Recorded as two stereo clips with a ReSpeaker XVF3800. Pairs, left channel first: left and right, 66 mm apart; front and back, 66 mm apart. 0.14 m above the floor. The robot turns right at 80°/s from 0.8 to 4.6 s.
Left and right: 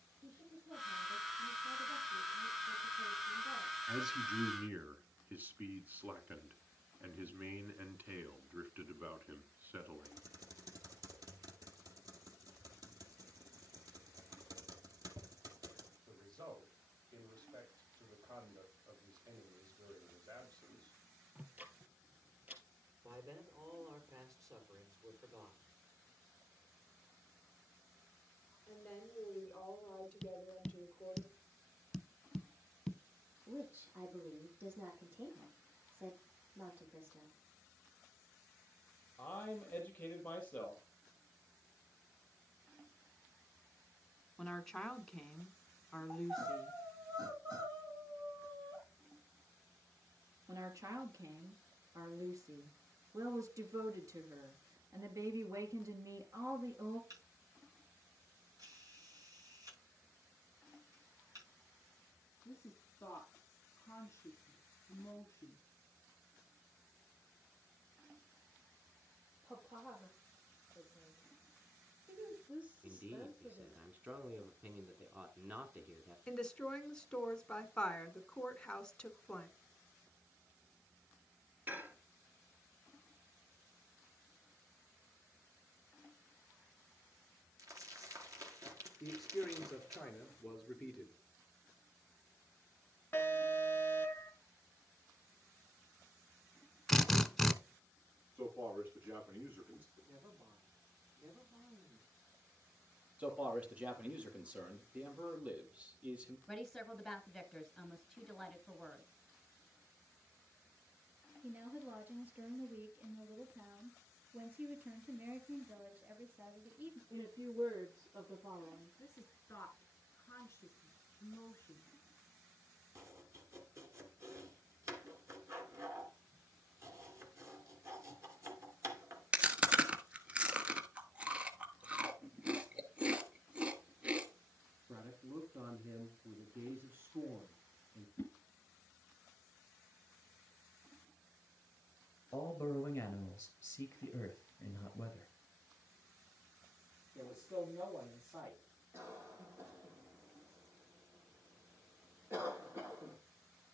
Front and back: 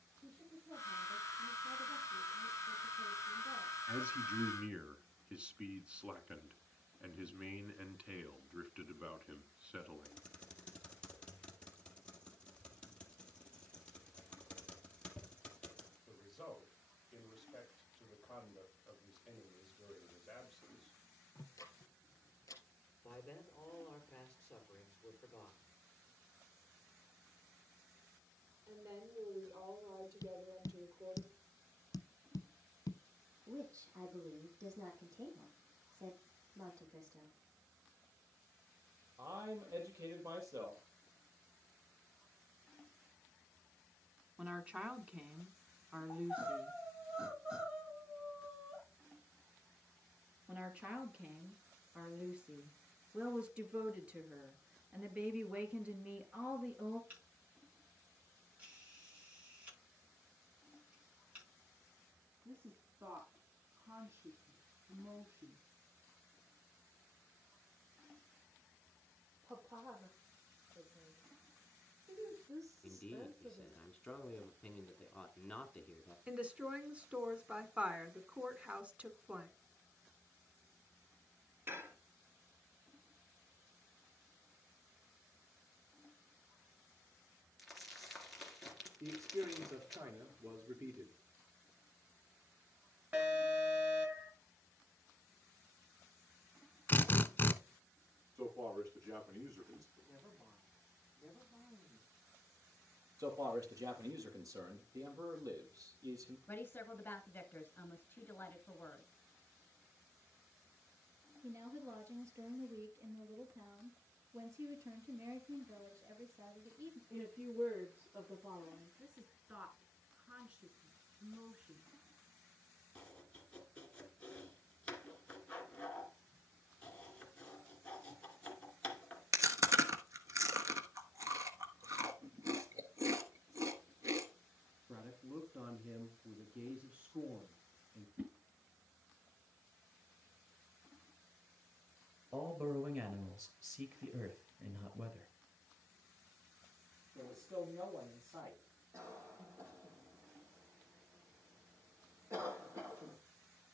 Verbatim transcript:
As he drew near, his speed slackened, and his mane and tail drifted about him, settling. The result, in respect to the conduct of his enemies during his absence, by then all our past sufferings were forgotten. And then will we all ride together into a quarter? Which, I believe, does not contain him, said Monte Cristo. I'm educated myself. When our child came, our Lucy. When our child came, our Lucy, Will was devoted to her, and the baby wakened in me all the old... This is thought, consciousness, emotion. Papa, said Mary. What is this? Indeed, he said, I'm strongly of opinion that they ought not to hear that. In destroying the stores by fire, the courthouse took flight. The experience of China was repeated. So far as the Japanese are concerned. Never mind. Never mind. So far as the Japanese are concerned, the Emperor lives. He is ready circled about the victors, almost too delighted for words. He now had lodgings during the week in the little town, whence he returned to Mary Queen Village every Saturday evening. In a few words of the following. This is thought, consciousness, emotion. Braddock looked on him with a gaze of scorn. And all burrowing animals seek the earth in hot weather. There was still no one in sight.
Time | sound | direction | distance
0.2 | a woman speaking | 75° right | 5.5 m
3.9 | a man speaking | straight behind | 1.2 m
10.1 | typing on a keyboard | 75° right | 1.9 m
16.1 | a man speaking | 90° right | 5 m
21.4 | ticking | 30° right | 2.5 m
23.0 | a man speaking | 70° right | 3.5 m
28.7 | a woman speaking | 155° left | 3.5 m
30.2 | tapping | 5° left | 0.8 m
33.5 | a woman speaking | 150° right | 4.5 m
39.2 | a man speaking | 150° left | 3 m
44.4 | a woman speaking | 160° left | 1.0 m
46.1 | crying | 105° right | 3.5 m
50.5 | a woman speaking | 115° right | 2.5 m
57.1 | a camera shutter | 120° right | 8 m
62.5 | a woman speaking | 135° left | 3.5 m
69.4 | a woman speaking | 155° right | 3 m
72.8 | a man speaking | 65° right | 1.1 m
76.3 | a woman speaking | 145° left | 1.1 m
81.7 | dishes clattering | 145° right | 1.4 m
87.6 | crumpling | 90° right | 3 m
89.0 | a man speaking | 175° left | 3 m
93.1 | an alarm | 135° left | 2.5 m
96.9 | a drill | 10° left | 0.7 m
98.3 | a man speaking | 155° right | 7 m
100.0 | a woman speaking | 110° right | 7.5 m
103.2 | a man speaking | 160° right | 4 m
106.5 | a woman speaking | straight ahead | 1.2 m
111.4 | a woman speaking | 150° right | 2.5 m
117.1 | a woman speaking | 130° right | 7 m
119.0 | a woman speaking | 130° left | 2.5 m
123.0 | chopping | 65° right | 2 m
129.3 | chewing | 160° right | 1.1 m
134.9 | a man speaking | 125° right | 1.5 m
138.2 | a whoosh | 130° left | 1.4 m
142.3 | a man speaking | 140° left | 1.9 m
147.2 | a man speaking | 165° right | 6.5 m
148.9 | a cough | 145° right | 7.5 m